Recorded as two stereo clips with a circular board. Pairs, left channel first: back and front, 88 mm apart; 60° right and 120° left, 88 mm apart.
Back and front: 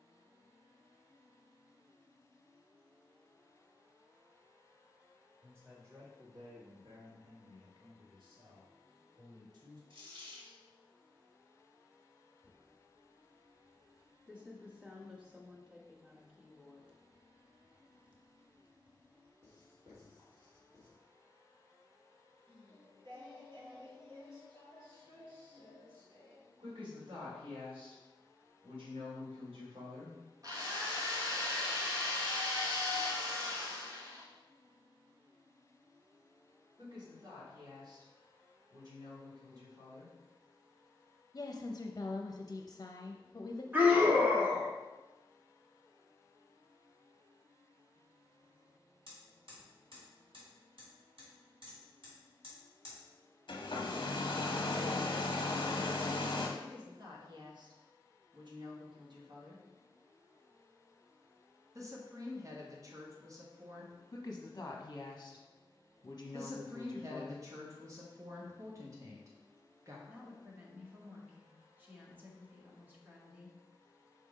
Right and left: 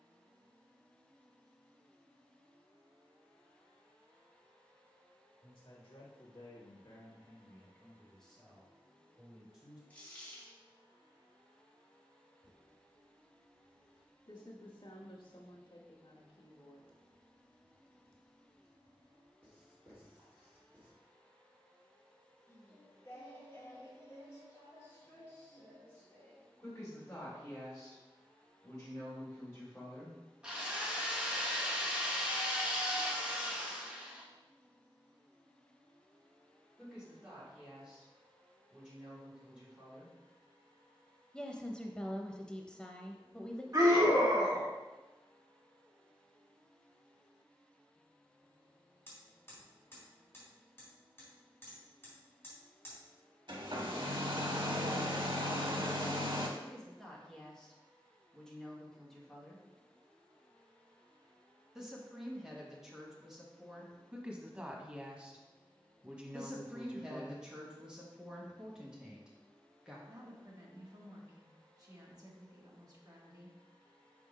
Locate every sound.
5.4 s a man speaking: 70° right, 1.3 m; by 9.8 s 40° left, 2.5 m
9.9 s a dropped coin: 15° left, 2 m
12.4 s typing on a keyboard: 75° right, 1.2 m
19.4 s writing: 55° left, 3 m
22.5 s singing: 5° right, 1.9 m
26.6 s a woman speaking: 15° left, 3 m
30.4 s a drill: 45° left, 1.3 m
36.8 s a woman speaking: 40° left, 3 m
41.3 s a woman speaking: 140° right, 0.6 m
43.7 s a scream: 70° left, 1.8 m
49.1 s hammering: 10° left, 3 m
53.5 s a hair dryer: 150° left, 1.0 m
56.6 s a woman speaking: 25° left, 1.5 m
61.8 s a woman speaking: 35° left, 1.0 m
64.1 s a woman speaking: straight behind, 1.0 m
66.3 s a woman speaking: 40° left, 0.9 m
70.1 s a woman speaking: 70° left, 1.7 m